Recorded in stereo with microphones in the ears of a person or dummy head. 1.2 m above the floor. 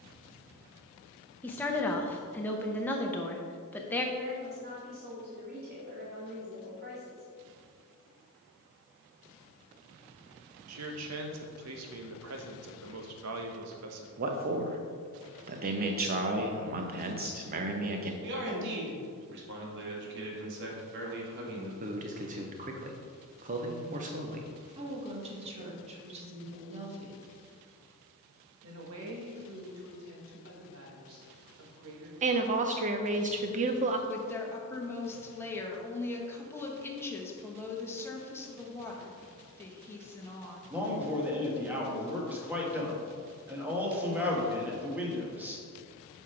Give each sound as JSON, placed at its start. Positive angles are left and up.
{"t": 1.4, "sound": "a woman speaking", "side_deg": 5, "distance_m": 0.7}
{"t": 4.2, "sound": "a woman speaking", "side_deg": -55, "distance_m": 2.5}
{"t": 10.7, "sound": "a man speaking", "side_deg": -85, "distance_m": 1.0}
{"t": 14.2, "sound": "a man speaking", "side_deg": -45, "distance_m": 0.9}
{"t": 18.2, "sound": "a man speaking", "side_deg": -60, "distance_m": 2.0}
{"t": 21.8, "sound": "a man speaking", "side_deg": -40, "distance_m": 1.0}
{"t": 24.8, "sound": "a woman speaking", "side_deg": -35, "distance_m": 2.0}
{"t": 28.6, "sound": "a woman speaking", "side_deg": -75, "distance_m": 1.9}
{"t": 32.2, "sound": "a woman speaking", "side_deg": -40, "distance_m": 0.6}
{"t": 34.1, "sound": "a woman speaking", "side_deg": 15, "distance_m": 1.3}
{"t": 40.7, "sound": "a man speaking", "side_deg": -10, "distance_m": 1.9}